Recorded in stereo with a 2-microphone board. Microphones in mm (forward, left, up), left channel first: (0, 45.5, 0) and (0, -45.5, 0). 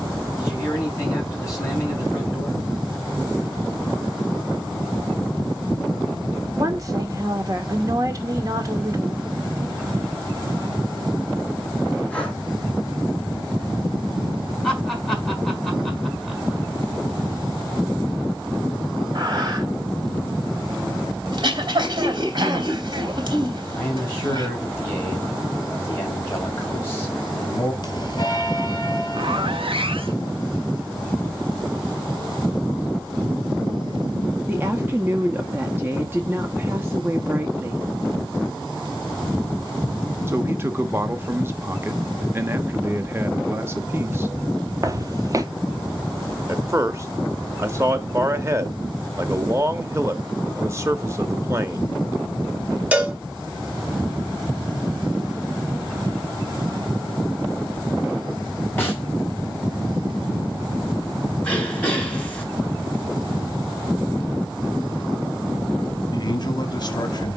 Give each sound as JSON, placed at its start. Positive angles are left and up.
{"t": 0.4, "sound": "a man speaking", "side_deg": 35, "distance_m": 5.0}
{"t": 6.5, "sound": "a woman speaking", "side_deg": -40, "distance_m": 2.0}
{"t": 12.1, "sound": "breathing", "side_deg": 15, "distance_m": 2.5}
{"t": 14.6, "sound": "laughter", "side_deg": 10, "distance_m": 5.0}
{"t": 19.1, "sound": "breathing", "side_deg": -55, "distance_m": 1.6}
{"t": 21.3, "sound": "throat clearing", "side_deg": -60, "distance_m": 2.5}
{"t": 23.7, "sound": "a man speaking", "side_deg": 30, "distance_m": 4.5}
{"t": 27.8, "sound": "a bell", "side_deg": 50, "distance_m": 2.5}
{"t": 29.1, "sound": "a zipper", "side_deg": -75, "distance_m": 0.8}
{"t": 34.5, "sound": "a woman speaking", "side_deg": -25, "distance_m": 0.9}
{"t": 40.3, "sound": "a man speaking", "side_deg": -25, "distance_m": 0.7}
{"t": 44.8, "sound": "footsteps", "side_deg": -40, "distance_m": 0.8}
{"t": 46.5, "sound": "a man speaking", "side_deg": -30, "distance_m": 1.0}
{"t": 52.9, "sound": "a cowbell", "side_deg": -15, "distance_m": 1.8}
{"t": 58.8, "sound": "a snare drum", "side_deg": 25, "distance_m": 4.5}
{"t": 61.4, "sound": "throat clearing", "side_deg": 20, "distance_m": 5.5}
{"t": 66.1, "sound": "a man speaking", "side_deg": 50, "distance_m": 1.0}